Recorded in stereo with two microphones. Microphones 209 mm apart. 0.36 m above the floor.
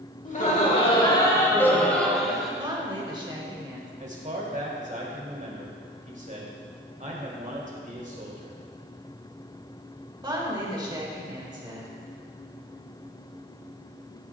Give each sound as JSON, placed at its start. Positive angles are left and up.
{"t": 0.2, "sound": "laughter", "side_deg": 40, "distance_m": 1.0}
{"t": 2.6, "sound": "a woman speaking", "side_deg": -20, "distance_m": 1.2}
{"t": 4.0, "sound": "a man speaking", "side_deg": -35, "distance_m": 1.5}
{"t": 10.2, "sound": "a woman speaking", "side_deg": -20, "distance_m": 1.5}